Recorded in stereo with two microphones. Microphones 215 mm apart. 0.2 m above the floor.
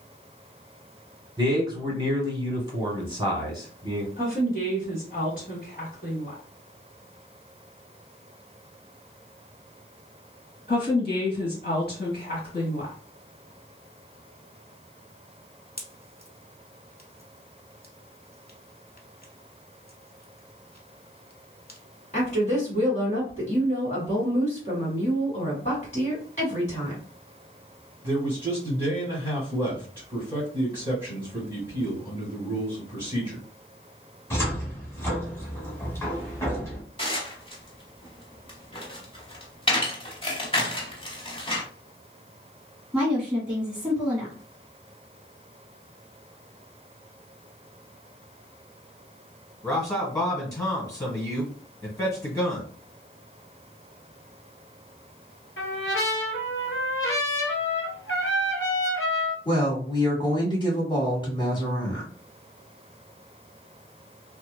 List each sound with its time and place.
1.4 s a man speaking: 20° right (ahead or behind), 1.2 m
4.2 s a woman speaking: 40° left (ahead or behind), 1.6 m
10.7 s a woman speaking: 50° left (ahead or behind), 2.0 m
15.8 s a pop: 45° left (ahead or behind), 0.8 m
22.1 s a woman speaking: 35° left (ahead or behind), 1.9 m
28.0 s a man speaking: 10° right (ahead or behind), 1.5 m
34.3 s a cupboard door: 10° left (ahead or behind), 1.2 m
37.0 s dishes clattering: 25° left (ahead or behind), 0.8 m
42.9 s a woman speaking: 5° right (ahead or behind), 1.4 m
49.6 s a man speaking: 15° left (ahead or behind), 1.6 m
55.6 s a trumpet: 70° left (ahead or behind), 1.1 m
59.5 s a woman speaking: 20° left (ahead or behind), 1.4 m